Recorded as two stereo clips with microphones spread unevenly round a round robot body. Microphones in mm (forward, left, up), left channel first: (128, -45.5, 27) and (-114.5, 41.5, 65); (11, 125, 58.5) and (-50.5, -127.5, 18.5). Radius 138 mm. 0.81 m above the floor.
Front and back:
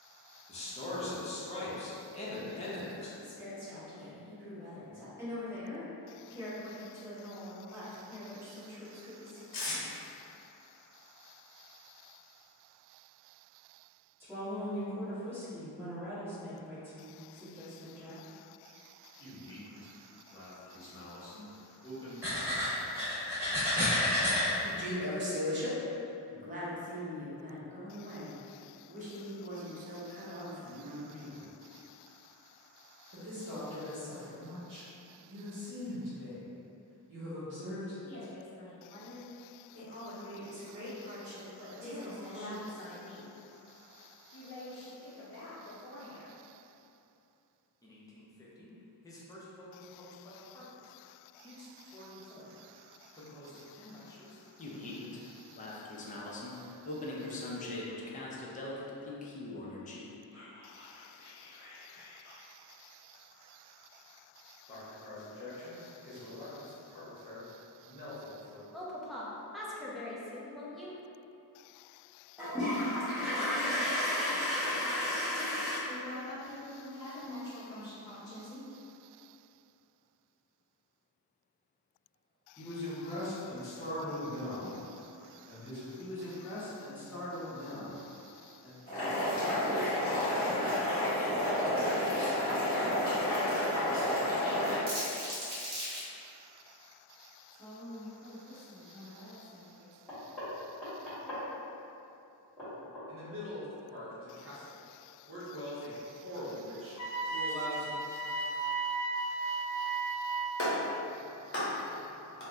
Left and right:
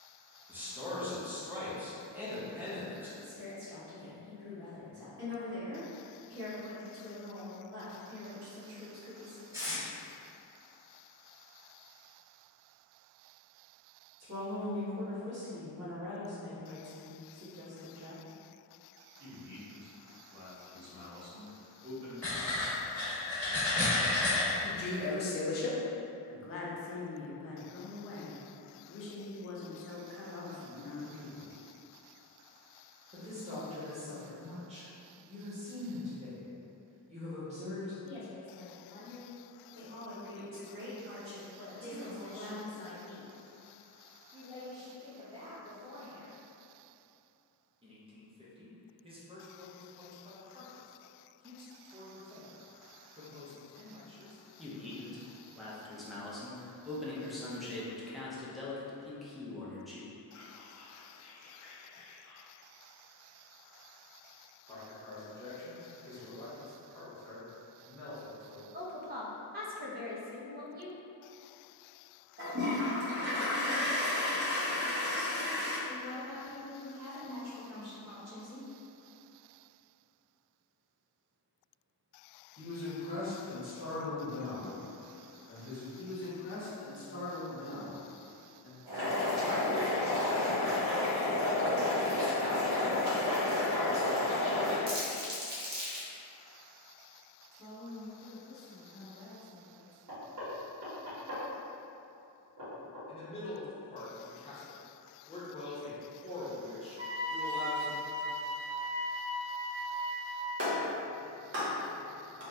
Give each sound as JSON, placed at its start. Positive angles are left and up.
{"t": 0.5, "sound": "a man speaking", "azimuth_deg": -40, "distance_m": 0.7}
{"t": 3.2, "sound": "a woman speaking", "azimuth_deg": -110, "distance_m": 1.4}
{"t": 5.2, "sound": "a woman speaking", "azimuth_deg": -115, "distance_m": 1.2}
{"t": 9.5, "sound": "tape being pulled", "azimuth_deg": -20, "distance_m": 0.8}
{"t": 14.2, "sound": "a woman speaking", "azimuth_deg": -115, "distance_m": 1.3}
{"t": 19.2, "sound": "a man speaking", "azimuth_deg": -85, "distance_m": 1.1}
{"t": 22.2, "sound": "breathing", "azimuth_deg": 120, "distance_m": 0.5}
{"t": 24.6, "sound": "a man speaking", "azimuth_deg": 125, "distance_m": 0.6}
{"t": 26.3, "sound": "a woman speaking", "azimuth_deg": 100, "distance_m": 0.7}
{"t": 33.1, "sound": "a woman speaking", "azimuth_deg": -160, "distance_m": 1.0}
{"t": 38.0, "sound": "a woman speaking", "azimuth_deg": -10, "distance_m": 0.9}
{"t": 39.7, "sound": "a woman speaking", "azimuth_deg": -140, "distance_m": 2.0}
{"t": 41.6, "sound": "a woman speaking", "azimuth_deg": 65, "distance_m": 0.9}
{"t": 44.3, "sound": "a woman speaking", "azimuth_deg": -40, "distance_m": 0.7}
{"t": 47.8, "sound": "a man speaking", "azimuth_deg": -70, "distance_m": 0.6}
{"t": 54.6, "sound": "a man speaking", "azimuth_deg": -25, "distance_m": 0.5}
{"t": 60.3, "sound": "whispering", "azimuth_deg": 80, "distance_m": 1.1}
{"t": 64.7, "sound": "a man speaking", "azimuth_deg": -5, "distance_m": 1.0}
{"t": 68.7, "sound": "a woman speaking", "azimuth_deg": -100, "distance_m": 0.5}
{"t": 72.4, "sound": "a toilet flushing", "azimuth_deg": -105, "distance_m": 0.8}
{"t": 75.9, "sound": "a woman speaking", "azimuth_deg": -90, "distance_m": 1.4}
{"t": 82.6, "sound": "a man speaking", "azimuth_deg": -90, "distance_m": 1.6}
{"t": 86.0, "sound": "a man speaking", "azimuth_deg": 70, "distance_m": 0.9}
{"t": 88.9, "sound": "boiling", "azimuth_deg": -90, "distance_m": 1.8}
{"t": 94.9, "sound": "crumpling", "azimuth_deg": -155, "distance_m": 0.6}
{"t": 97.5, "sound": "a woman speaking", "azimuth_deg": 70, "distance_m": 1.2}
{"t": 100.1, "sound": "knocking", "azimuth_deg": -105, "distance_m": 1.7}
{"t": 103.1, "sound": "a man speaking", "azimuth_deg": 145, "distance_m": 0.8}
{"t": 107.0, "sound": "a trumpet", "azimuth_deg": -40, "distance_m": 0.6}
{"t": 110.6, "sound": "a clap", "azimuth_deg": -65, "distance_m": 0.8}